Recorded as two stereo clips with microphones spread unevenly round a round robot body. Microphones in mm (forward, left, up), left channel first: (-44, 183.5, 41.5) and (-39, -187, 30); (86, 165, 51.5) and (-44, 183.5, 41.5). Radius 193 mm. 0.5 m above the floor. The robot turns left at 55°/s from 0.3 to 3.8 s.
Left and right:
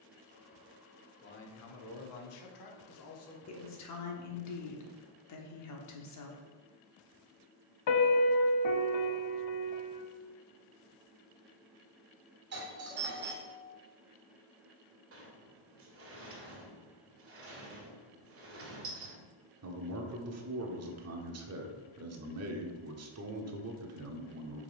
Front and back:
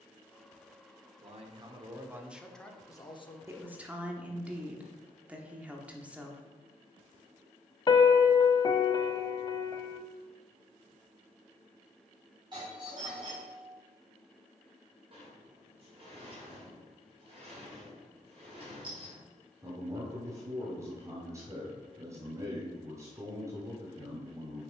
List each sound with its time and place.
1.2 s a man speaking: 155° left, 1.2 m; by 3.4 s 35° left, 1.2 m
3.5 s a woman speaking: 120° left, 1.3 m; by 6.4 s 100° left, 1.3 m
7.9 s a piano: 50° left, 0.5 m
12.5 s a doorbell: 145° right, 2.5 m
15.1 s a sliding door: 140° right, 2 m
19.6 s a man speaking: 125° right, 1.1 m